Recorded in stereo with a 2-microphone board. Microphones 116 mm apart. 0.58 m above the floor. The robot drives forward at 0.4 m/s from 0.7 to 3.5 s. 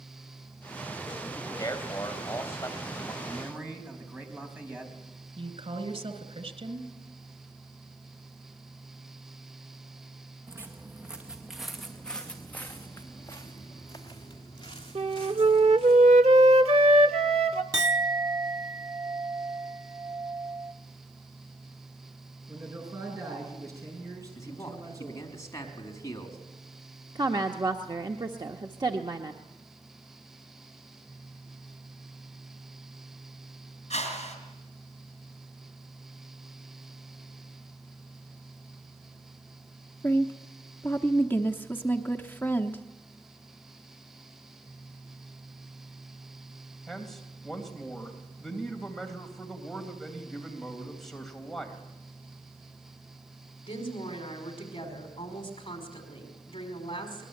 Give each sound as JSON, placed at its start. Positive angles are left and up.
{"t": 1.4, "sound": "a man speaking", "side_deg": 30, "distance_m": 3.5}
{"t": 3.2, "sound": "a man speaking", "side_deg": -15, "distance_m": 5.0}
{"t": 5.4, "sound": "a woman speaking", "side_deg": -60, "distance_m": 3.0}
{"t": 10.5, "sound": "footsteps", "side_deg": -25, "distance_m": 2.5}
{"t": 14.9, "sound": "a flute", "side_deg": -65, "distance_m": 1.0}
{"t": 17.7, "sound": "a clink", "side_deg": -30, "distance_m": 1.0}
{"t": 22.5, "sound": "a man speaking", "side_deg": -30, "distance_m": 6.5}
{"t": 24.4, "sound": "a man speaking", "side_deg": 25, "distance_m": 4.5}
{"t": 27.1, "sound": "a woman speaking", "side_deg": -40, "distance_m": 1.2}
{"t": 33.9, "sound": "a whoosh", "side_deg": 65, "distance_m": 4.5}
{"t": 40.0, "sound": "a woman speaking", "side_deg": 15, "distance_m": 1.0}
{"t": 46.9, "sound": "a man speaking", "side_deg": 0, "distance_m": 3.0}
{"t": 53.7, "sound": "a woman speaking", "side_deg": 45, "distance_m": 5.0}